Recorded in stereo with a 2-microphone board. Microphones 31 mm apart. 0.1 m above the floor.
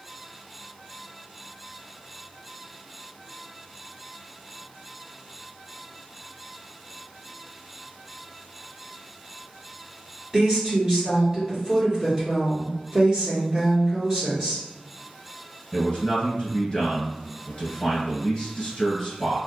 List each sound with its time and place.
10.3 s a woman speaking: 30° right (ahead or behind), 1.5 m
15.7 s a man speaking: 25° left (ahead or behind), 1.7 m